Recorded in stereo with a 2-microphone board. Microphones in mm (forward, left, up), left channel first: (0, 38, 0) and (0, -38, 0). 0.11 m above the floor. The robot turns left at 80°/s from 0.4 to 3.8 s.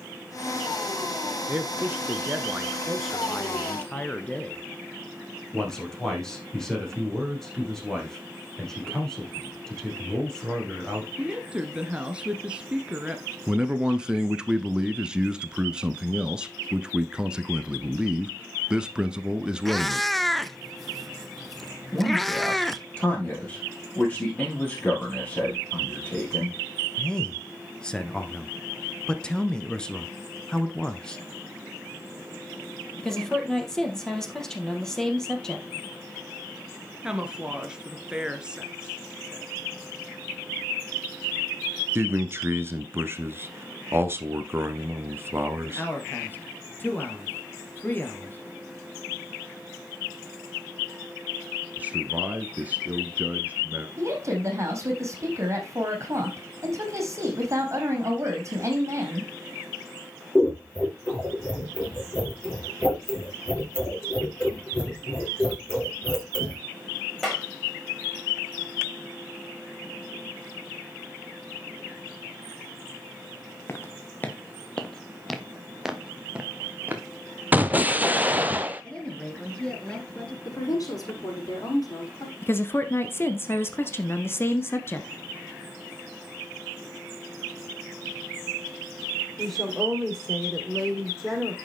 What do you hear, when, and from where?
1.5 s a man speaking: 20° right (ahead or behind), 1.1 m; by 4.7 s 20° left (ahead or behind), 1.1 m
5.5 s a man speaking: 5° left (ahead or behind), 5.5 m
11.2 s a woman speaking: 15° right (ahead or behind), 1.2 m
13.5 s a man speaking: 10° right (ahead or behind), 1.1 m
19.6 s a cat meowing: centre (ahead or behind), 0.5 m
21.9 s a man speaking: 20° left (ahead or behind), 6.5 m
27.0 s a man speaking: 10° left (ahead or behind), 1.2 m
33.0 s a woman speaking: 10° left (ahead or behind), 3.5 m
37.0 s a woman speaking: 10° right (ahead or behind), 1.7 m
42.0 s a man speaking: 30° right (ahead or behind), 1.2 m
45.6 s a man speaking: 30° left (ahead or behind), 2.5 m
51.8 s a man speaking: 20° right (ahead or behind), 1.3 m
54.0 s a woman speaking: 40° right (ahead or behind), 4.5 m
60.4 s scissors: 15° left (ahead or behind), 5.5 m
67.2 s a clap: centre (ahead or behind), 6.5 m
73.7 s footsteps: 35° left (ahead or behind), 1.8 m; by 77.1 s 25° right (ahead or behind), 2 m
77.5 s an explosion: 20° right (ahead or behind), 0.8 m
78.8 s a woman speaking: 15° left (ahead or behind), 2 m
80.5 s a woman speaking: 55° left (ahead or behind), 5.5 m
82.4 s a woman speaking: 30° left (ahead or behind), 1.2 m
89.4 s a woman speaking: centre (ahead or behind), 4 m